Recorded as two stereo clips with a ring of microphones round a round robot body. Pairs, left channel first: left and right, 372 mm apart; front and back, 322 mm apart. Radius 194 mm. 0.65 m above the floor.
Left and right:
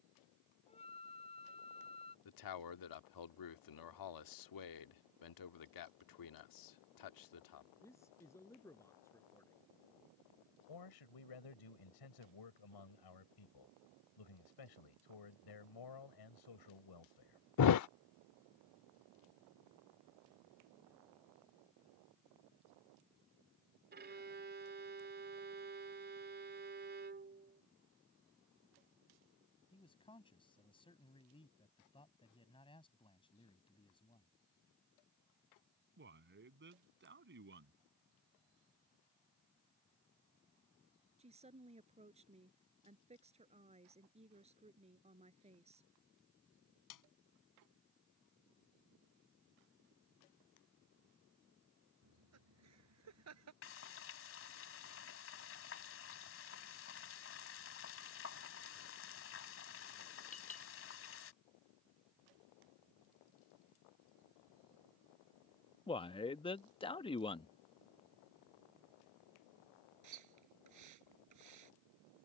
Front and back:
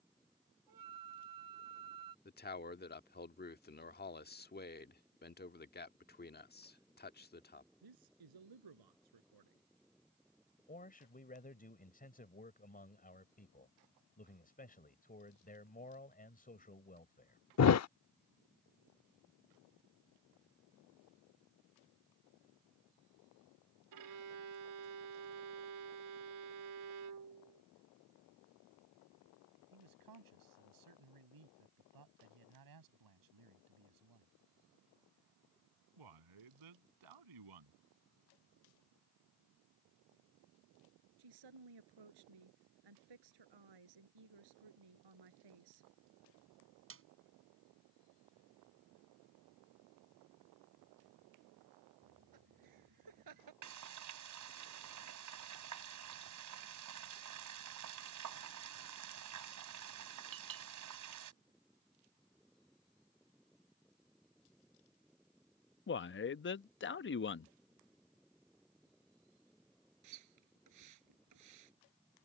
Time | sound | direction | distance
0.7 | a flute | 165° left | ?
2.2 | a man speaking | 60° left | ?
7.8 | a man speaking | 175° left | ?
10.7 | a man speaking | 65° left | ?
17.6 | a thud | 45° left | ?
23.9 | a violin | 155° right | ?
29.7 | a man speaking | 165° left | ?
36.0 | a man speaking | 150° right | ?
41.2 | a woman speaking | 165° right | ?
46.9 | a snare drum | 130° left | ?
52.0 | laughter | 140° right | ?
53.6 | frying | 145° left | ?
60.3 | a clink | 160° left | ?
65.9 | a man speaking | 20° left | ?
70.0 | a splash | 135° right | ?